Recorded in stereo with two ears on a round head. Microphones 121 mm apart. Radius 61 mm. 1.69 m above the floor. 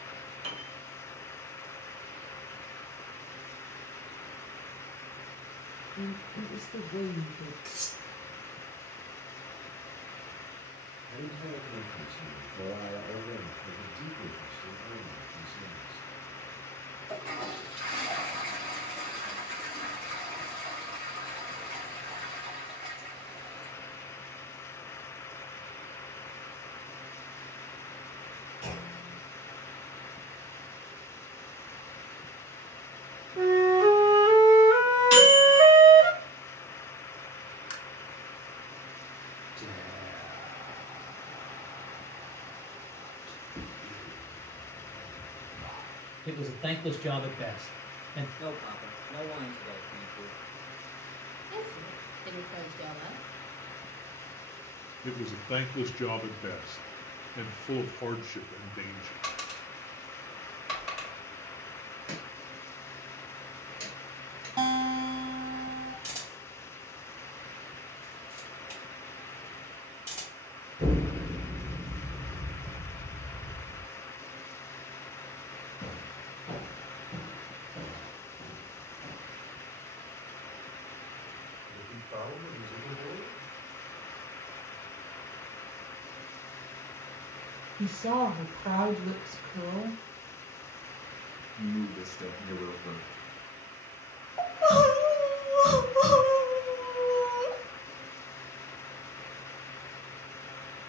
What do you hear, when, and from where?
0.4 s a piano: 45° right (ahead or behind), 0.9 m
6.0 s a woman speaking: 75° left (ahead or behind), 0.5 m
7.7 s cutlery clinking: 20° right (ahead or behind), 1.7 m
11.1 s a man speaking: 45° right (ahead or behind), 2.5 m
17.1 s a toilet flushing: 45° right (ahead or behind), 3 m
28.6 s a clunk: 55° right (ahead or behind), 3 m
33.4 s a flute: 30° right (ahead or behind), 0.6 m
35.1 s a microwave: 50° right (ahead or behind), 2.5 m
37.7 s tapping: 40° left (ahead or behind), 1.0 m
39.6 s whispering: 50° right (ahead or behind), 2.5 m
46.2 s a man speaking: centre (ahead or behind), 0.9 m
48.4 s a man speaking: 50° right (ahead or behind), 3 m
51.5 s a woman speaking: 40° right (ahead or behind), 1.0 m
55.0 s a man speaking: 25° left (ahead or behind), 0.6 m
59.2 s a dropped coin: centre (ahead or behind), 1.3 m
62.1 s chopping: 40° right (ahead or behind), 2 m
64.6 s a guitar: 30° right (ahead or behind), 0.8 m
66.0 s a camera shutter: 20° right (ahead or behind), 1.5 m
70.8 s an explosion: 55° right (ahead or behind), 3 m
75.8 s footsteps: 25° left (ahead or behind), 1.8 m; by 79.2 s 25° right (ahead or behind), 2 m
81.7 s a man speaking: 35° right (ahead or behind), 2.5 m
87.8 s a woman speaking: 40° right (ahead or behind), 0.7 m
91.6 s a man speaking: 25° left (ahead or behind), 0.6 m
94.4 s crying: 5° left (ahead or behind), 1.2 m